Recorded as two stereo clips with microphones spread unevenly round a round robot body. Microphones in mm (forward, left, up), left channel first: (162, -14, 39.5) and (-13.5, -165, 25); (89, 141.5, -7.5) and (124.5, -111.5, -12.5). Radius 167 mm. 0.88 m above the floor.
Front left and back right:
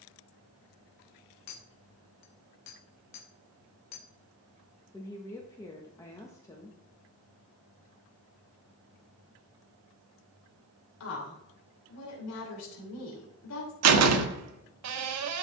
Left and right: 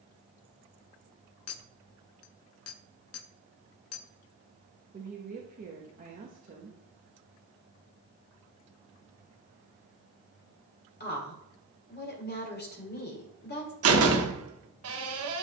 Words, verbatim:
When he reappeared, I asked him, Ah, what it matters to me, that's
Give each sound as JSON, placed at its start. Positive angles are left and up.
{"t": 1.5, "sound": "a clink", "azimuth_deg": 65, "distance_m": 0.8}
{"t": 4.9, "sound": "a woman speaking", "azimuth_deg": -35, "distance_m": 1.3}
{"t": 11.0, "sound": "a woman speaking", "azimuth_deg": 45, "distance_m": 3.0}
{"t": 13.8, "sound": "a door slam", "azimuth_deg": -135, "distance_m": 0.8}